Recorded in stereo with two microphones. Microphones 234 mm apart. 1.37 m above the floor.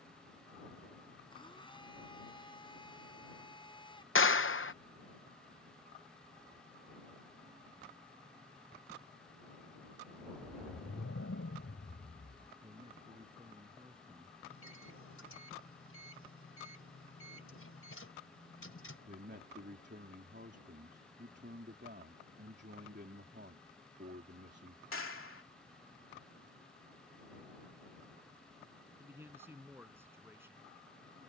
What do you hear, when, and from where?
1.3 s a blender: 20° left (ahead or behind)
4.2 s a clap: 60° left (ahead or behind)
10.3 s a whoosh: 85° left
12.6 s a man speaking: 20° right (ahead or behind)
14.5 s a microwave: 65° left (ahead or behind)
19.1 s a man speaking: 50° right (ahead or behind)
24.9 s a clap: 65° left (ahead or behind)
29.0 s a man speaking: 10° right (ahead or behind)